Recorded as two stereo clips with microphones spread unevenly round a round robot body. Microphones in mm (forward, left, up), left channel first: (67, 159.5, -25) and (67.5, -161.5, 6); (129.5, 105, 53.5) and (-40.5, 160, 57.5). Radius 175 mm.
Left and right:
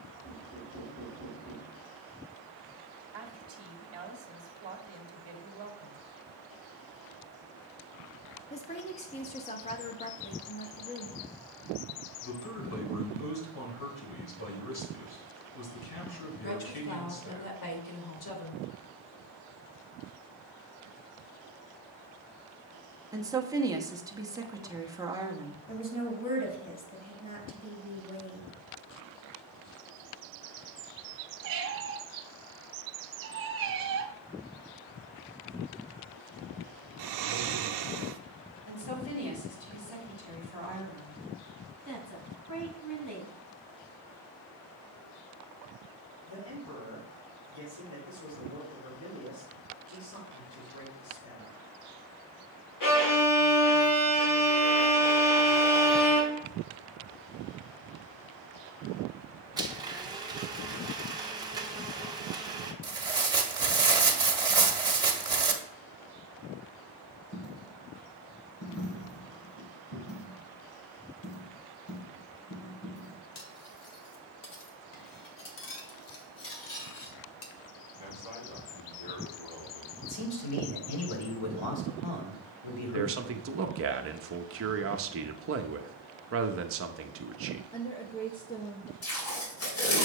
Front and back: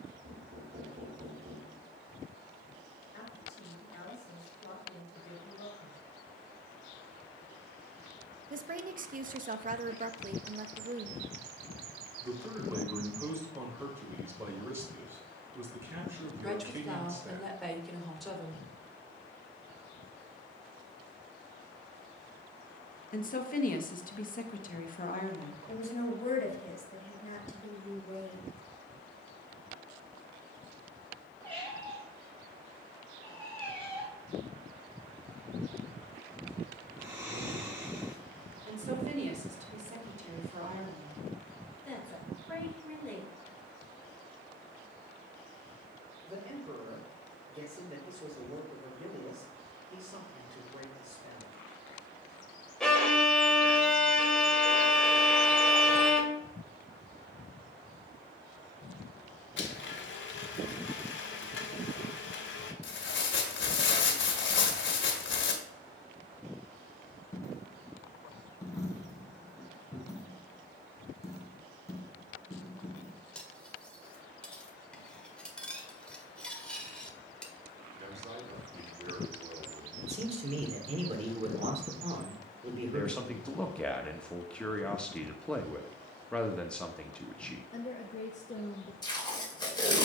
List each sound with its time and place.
0.2 s knocking: 130° left, 2.5 m
3.1 s a woman speaking: 40° right, 1.8 m
8.5 s a woman speaking: 145° left, 0.7 m
12.2 s a man speaking: 85° left, 3 m
16.4 s a woman speaking: 70° left, 3 m
23.1 s a woman speaking: 10° right, 1.1 m
25.7 s a woman speaking: 30° left, 3.5 m
31.4 s a squeak: 100° right, 1.0 m
37.0 s snoring: 120° right, 0.5 m
38.7 s a woman speaking: 110° left, 3 m
41.8 s a woman speaking: 65° left, 3.5 m
46.2 s a man speaking: 95° left, 3.5 m
52.8 s a violin: 70° left, 2.5 m
59.6 s a blender: 10° right, 1.1 m
62.8 s tearing paper: 10° right, 1.7 m
67.3 s a dropped coin: 55° left, 2.5 m
73.3 s cutlery clinking: 65° left, 1.8 m
78.0 s a man speaking: 110° left, 3 m
80.0 s a man speaking: 105° left, 2 m
82.9 s a man speaking: 95° right, 0.6 m
87.7 s a woman speaking: 20° left, 1.0 m
89.0 s tape being pulled: 45° left, 3 m